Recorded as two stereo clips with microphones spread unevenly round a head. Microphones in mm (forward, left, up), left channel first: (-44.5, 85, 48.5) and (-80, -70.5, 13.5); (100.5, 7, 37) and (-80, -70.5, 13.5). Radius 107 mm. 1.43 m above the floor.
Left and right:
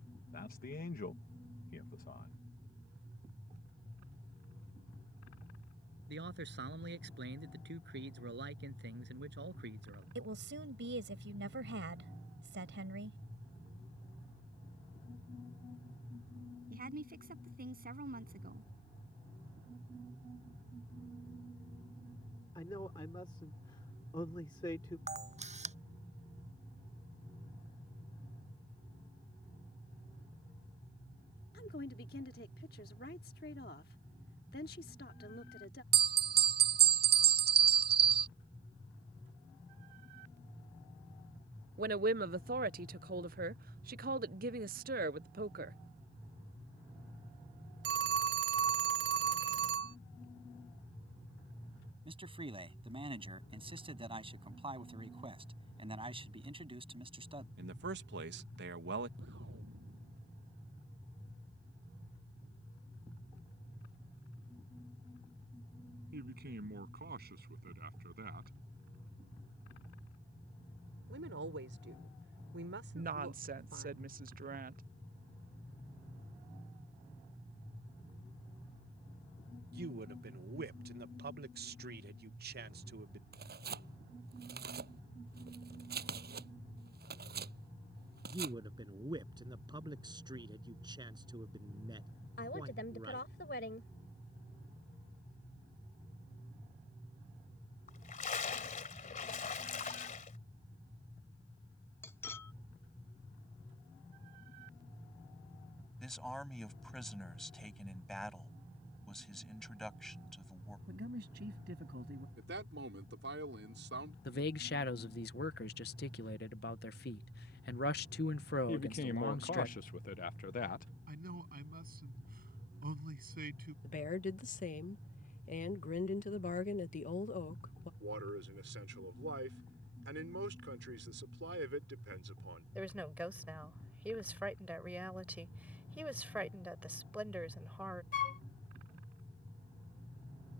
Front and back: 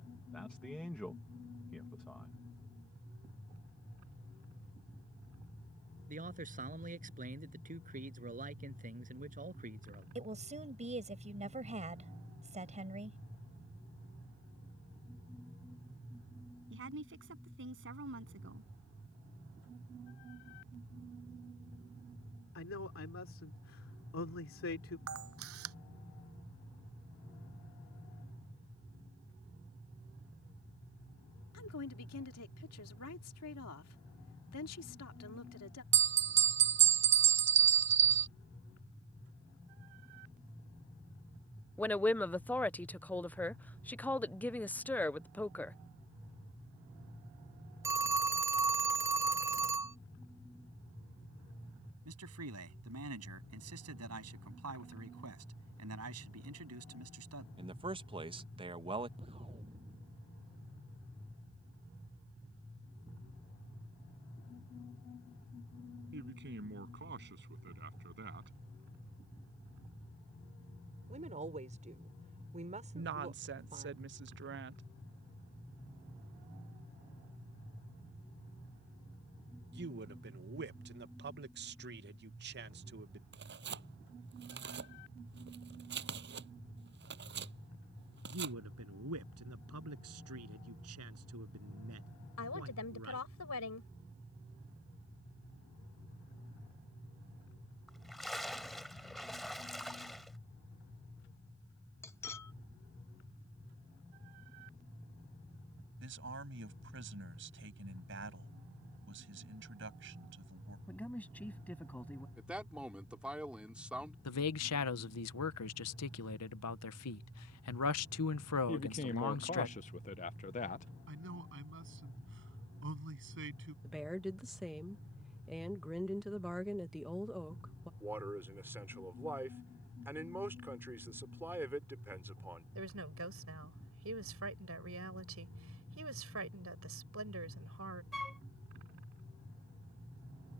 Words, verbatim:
That's the angel, he emphasized. The author solemnly explained that the two creeds were alike in things in which all creeds are alike. It will soon be as if you never had, said Henry. He had me fix up the thing several months ago. I know I mustn't only say to... I'm going to begin to take pictures right straight off. Then she stopped and looked at a duck. When a whim of authority took hold of her, she called it giving a stir with the poker. Mister Freeley, the manager, insisted that I should comply with her request and that I should be introduced to Mister Studley. In the first place, they are well... He became more cautious with it after that. Women always do. We mustn't... Nonsense, said Missus Durant. You would have been whipped in the public street had you chanced to have been... You would have been whipped in the public street had you chanced to have been met. I wanted them to right. put off the wedding. This army of prisoners taken in battle was his introduction to the work. Montgomery's chief difficulty was... At that moment, the violins sounded... The vague shadows of these workers gesticulated about their feet and rushed to and fro. He became more cautious with it after that. I know I mustn't only say to... The bear did the same and grinned into the bargain at the old oak. Water is an essential of life, and in most countries the supply of it depends upon... There was no ghost now. He was frightened at reality. He was frightened at the splendors and horror.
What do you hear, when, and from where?
0.3 s a man speaking: 110° left
6.1 s a man speaking: 105° right
10.2 s a woman speaking: 100° right
16.7 s a woman speaking: 130° right
22.6 s a man speaking: 5° left
25.1 s a camera shutter: 150° right
31.5 s a woman speaking: 30° left
35.9 s a bell: 125° right
41.8 s a woman speaking: 60° right
47.8 s a phone ringing: 80° right
52.0 s a man speaking: 160° right
57.6 s a man speaking: 90° right
59.2 s an explosion: 95° right
66.1 s a man speaking: 120° right
71.1 s a woman speaking: 100° right
72.9 s a woman speaking: 130° right
79.7 s a man speaking: 120° right
83.3 s tearing paper: 125° right
88.3 s a man speaking: 165° right
92.4 s a woman speaking: 30° left
97.9 s a splash: 110° left
102.0 s cutlery clinking: 70° left
106.0 s a man speaking: 165° left
110.9 s a man speaking: 60° right
112.4 s a man speaking: 70° right
114.2 s a man speaking: 30° left
118.7 s a man speaking: 70° left
121.1 s a man speaking: 130° right
123.8 s a woman speaking: 115° left
128.0 s a man speaking: 75° right
132.8 s a woman speaking: 175° left
138.1 s a flute: 115° left